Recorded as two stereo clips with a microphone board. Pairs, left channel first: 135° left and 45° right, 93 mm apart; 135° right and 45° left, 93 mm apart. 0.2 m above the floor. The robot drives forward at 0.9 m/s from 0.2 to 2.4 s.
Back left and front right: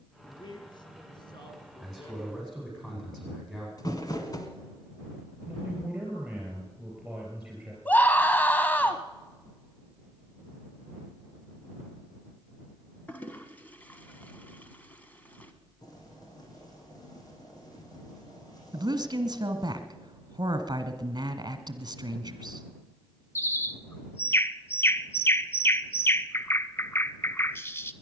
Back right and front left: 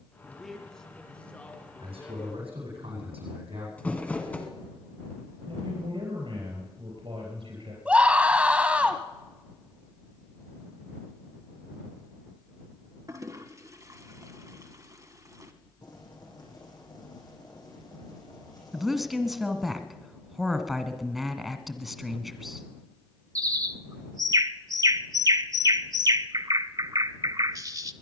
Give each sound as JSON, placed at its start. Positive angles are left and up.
{"t": 0.2, "sound": "a man speaking", "azimuth_deg": 135, "distance_m": 2.0}
{"t": 1.8, "sound": "a man speaking", "azimuth_deg": 45, "distance_m": 10.0}
{"t": 3.8, "sound": "crumpling", "azimuth_deg": 160, "distance_m": 2.0}
{"t": 5.5, "sound": "a man speaking", "azimuth_deg": 40, "distance_m": 4.0}
{"t": 7.8, "sound": "a scream", "azimuth_deg": 100, "distance_m": 1.0}
{"t": 13.1, "sound": "a toilet flushing", "azimuth_deg": 70, "distance_m": 1.4}
{"t": 15.8, "sound": "boiling", "azimuth_deg": 180, "distance_m": 5.0}
{"t": 18.7, "sound": "a woman speaking", "azimuth_deg": -40, "distance_m": 1.4}
{"t": 23.4, "sound": "a bird", "azimuth_deg": 80, "distance_m": 0.5}